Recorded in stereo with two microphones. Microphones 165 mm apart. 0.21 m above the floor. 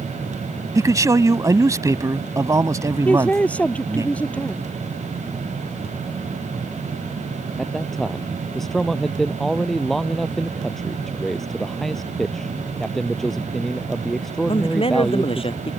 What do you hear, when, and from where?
0.8 s a man speaking: 20° right (ahead or behind)
3.0 s a man speaking: 10° left (ahead or behind)
7.6 s a man speaking: centre (ahead or behind)
14.5 s a man speaking: 35° left (ahead or behind)